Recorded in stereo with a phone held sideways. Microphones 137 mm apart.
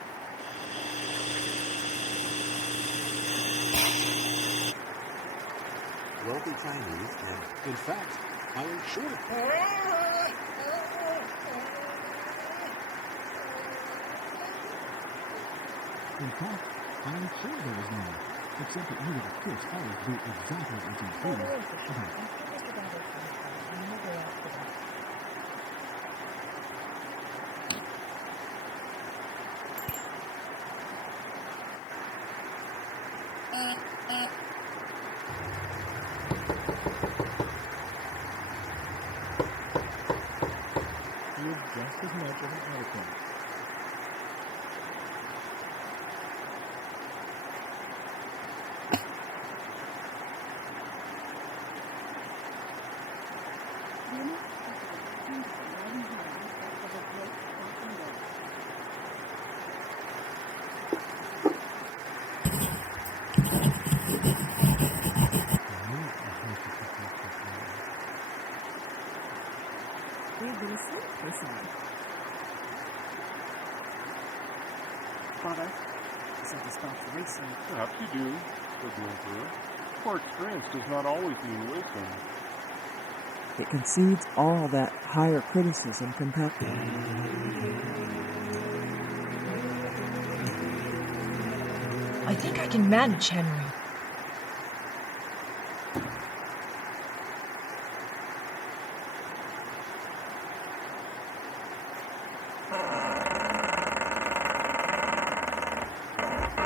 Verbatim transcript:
Wealthy Chinese, and in fact, I am sure. In fact, I am sure there was none, except that you would of course always do exactly as you please about it. He is just as much of an editor. Father, you said this about racing. Perhaps you do, said the Emperor. For experience does not always mean wisdom. It concedes all that higher criticism compacted. I think I can manage, Henry.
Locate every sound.
0.4 s a hair dryer: 65° left (ahead or behind)
3.7 s a gunshot: 60° left (ahead or behind)
6.2 s a man speaking: 25° right (ahead or behind)
7.7 s a man speaking: 5° right (ahead or behind)
9.3 s crying: 80° left
16.2 s a man speaking: 35° left (ahead or behind)
21.1 s a woman speaking: 80° right
27.7 s a zipper: 40° left (ahead or behind)
29.8 s a bicycle bell: 5° right (ahead or behind)
33.5 s a car horn: 35° left (ahead or behind)
35.3 s knocking: 40° left (ahead or behind)
41.4 s a man speaking: 85° right
48.9 s a splash: 80° right
54.1 s a woman speaking: 55° right (ahead or behind)
60.9 s dishes clattering: 20° right (ahead or behind)
62.5 s writing: 65° left (ahead or behind)
65.7 s a man speaking: centre (ahead or behind)
70.4 s a woman speaking: 15° right (ahead or behind)
75.4 s a man speaking: 20° left (ahead or behind)
77.7 s a man speaking: 10° left (ahead or behind)
83.6 s a woman speaking: 15° left (ahead or behind)
86.6 s singing: 60° left (ahead or behind)
92.3 s a woman speaking: 5° left (ahead or behind)
95.9 s a squeak: 5° right (ahead or behind)
102.7 s a squeak: 20° right (ahead or behind)